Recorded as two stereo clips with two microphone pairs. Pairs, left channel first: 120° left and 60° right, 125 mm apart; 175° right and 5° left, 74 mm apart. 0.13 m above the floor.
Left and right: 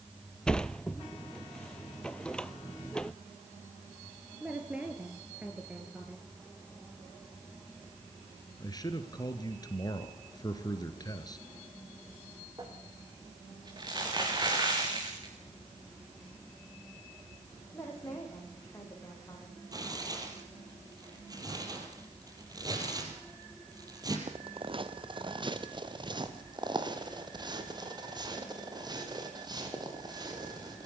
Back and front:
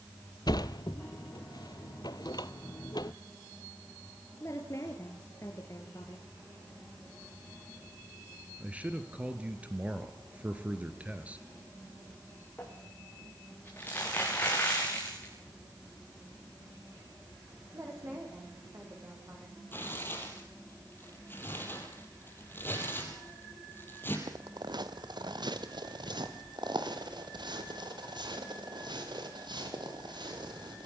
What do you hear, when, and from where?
0.5 s a sliding door: 155° right, 0.6 m
4.4 s a woman speaking: 140° right, 2.5 m
8.6 s a man speaking: 70° left, 2 m
12.6 s crumpling: 115° right, 5.5 m
17.7 s a woman speaking: 50° left, 6.5 m
19.7 s tearing paper: 115° right, 4 m
24.3 s footsteps: 20° right, 1.2 m; by 30.9 s straight ahead, 6.5 m